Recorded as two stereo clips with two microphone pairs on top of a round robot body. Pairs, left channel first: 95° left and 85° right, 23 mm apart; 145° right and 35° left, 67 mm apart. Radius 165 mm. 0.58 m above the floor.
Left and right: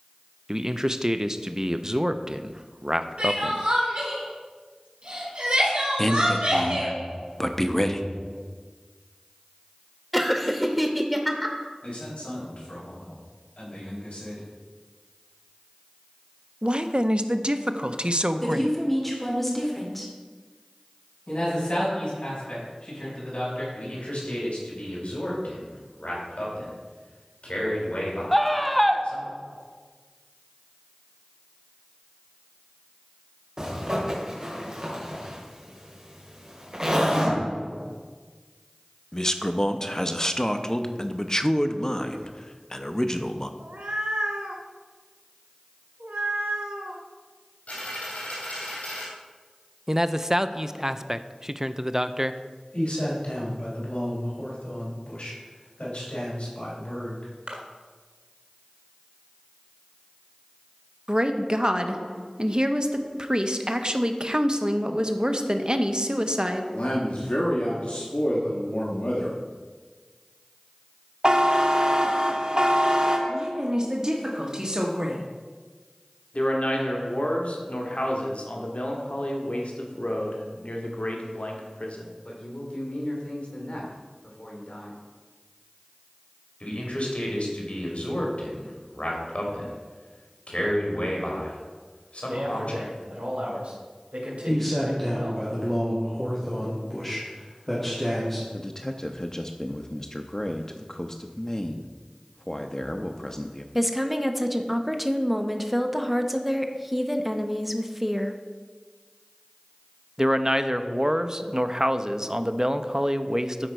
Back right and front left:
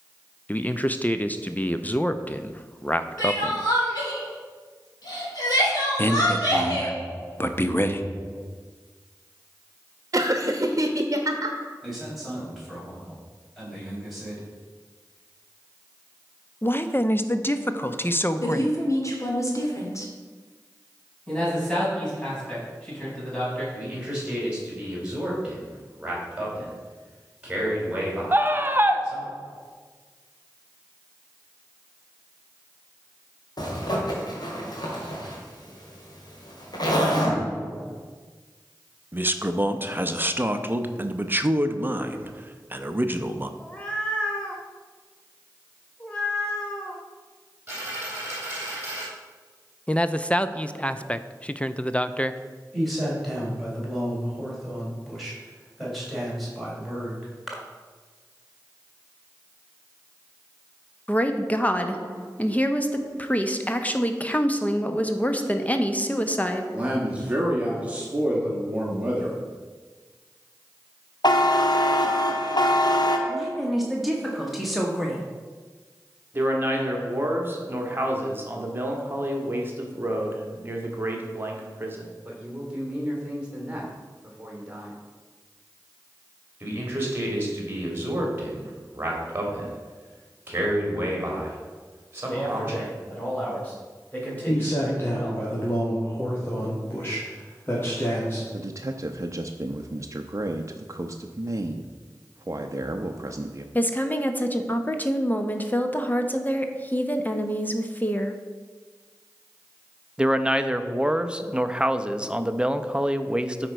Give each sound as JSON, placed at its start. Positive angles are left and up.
{"t": 0.5, "sound": "a man speaking", "azimuth_deg": -125, "distance_m": 0.6}
{"t": 3.2, "sound": "crying", "azimuth_deg": -120, "distance_m": 3.5}
{"t": 6.0, "sound": "a man speaking", "azimuth_deg": 165, "distance_m": 1.0}
{"t": 10.1, "sound": "laughter", "azimuth_deg": -5, "distance_m": 1.0}
{"t": 11.8, "sound": "a man speaking", "azimuth_deg": 125, "distance_m": 4.5}
{"t": 16.6, "sound": "a woman speaking", "azimuth_deg": -105, "distance_m": 0.8}
{"t": 18.4, "sound": "a woman speaking", "azimuth_deg": 175, "distance_m": 2.5}
{"t": 21.3, "sound": "a man speaking", "azimuth_deg": 135, "distance_m": 4.5}
{"t": 23.8, "sound": "a man speaking", "azimuth_deg": 110, "distance_m": 4.0}
{"t": 28.3, "sound": "a scream", "azimuth_deg": 20, "distance_m": 1.1}
{"t": 33.6, "sound": "a zipper", "azimuth_deg": -145, "distance_m": 2.5}
{"t": 39.1, "sound": "a man speaking", "azimuth_deg": 70, "distance_m": 0.9}
{"t": 43.6, "sound": "a cat meowing", "azimuth_deg": -70, "distance_m": 0.5}
{"t": 47.7, "sound": "a dropped coin", "azimuth_deg": 100, "distance_m": 3.5}
{"t": 49.9, "sound": "a man speaking", "azimuth_deg": -125, "distance_m": 0.6}
{"t": 52.7, "sound": "a man speaking", "azimuth_deg": 125, "distance_m": 3.5}
{"t": 57.5, "sound": "a splash", "azimuth_deg": -55, "distance_m": 1.6}
{"t": 61.1, "sound": "a woman speaking", "azimuth_deg": -100, "distance_m": 1.0}
{"t": 66.7, "sound": "a man speaking", "azimuth_deg": 105, "distance_m": 1.6}
{"t": 71.2, "sound": "a buzzer", "azimuth_deg": -140, "distance_m": 0.9}
{"t": 73.3, "sound": "a woman speaking", "azimuth_deg": -60, "distance_m": 1.3}
{"t": 76.3, "sound": "a man speaking", "azimuth_deg": 90, "distance_m": 1.5}
{"t": 82.2, "sound": "a man speaking", "azimuth_deg": 105, "distance_m": 3.0}
{"t": 86.6, "sound": "a man speaking", "azimuth_deg": 95, "distance_m": 2.5}
{"t": 92.3, "sound": "a man speaking", "azimuth_deg": -80, "distance_m": 3.5}
{"t": 94.5, "sound": "a man speaking", "azimuth_deg": 165, "distance_m": 2.0}
{"t": 98.5, "sound": "a man speaking", "azimuth_deg": 45, "distance_m": 0.8}
{"t": 103.8, "sound": "a woman speaking", "azimuth_deg": -165, "distance_m": 1.1}
{"t": 110.2, "sound": "a man speaking", "azimuth_deg": -40, "distance_m": 0.7}